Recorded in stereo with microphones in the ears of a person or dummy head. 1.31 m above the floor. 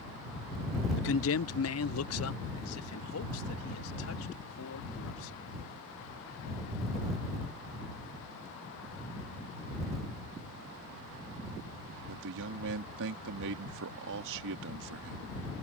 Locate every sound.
1.0 s a man speaking: 55° left (ahead or behind); by 5.4 s 80° left
12.1 s a man speaking: 70° right (ahead or behind)